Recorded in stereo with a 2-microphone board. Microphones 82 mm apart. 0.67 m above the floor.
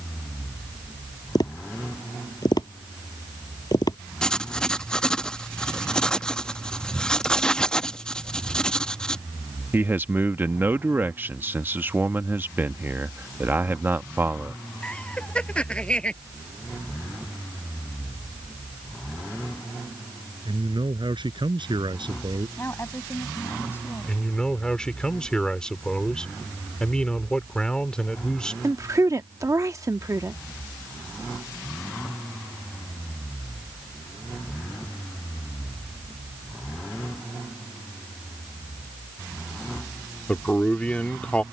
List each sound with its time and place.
1.4 s tapping: 55° left (ahead or behind)
4.2 s writing: 10° left (ahead or behind)
9.7 s a man speaking: 25° right (ahead or behind)
14.8 s laughter: 10° left (ahead or behind)
20.4 s a man speaking: 85° right
22.6 s a woman speaking: 30° left (ahead or behind)
24.1 s a man speaking: 10° left (ahead or behind)
28.6 s a woman speaking: 40° right (ahead or behind)
40.3 s a man speaking: 15° left (ahead or behind)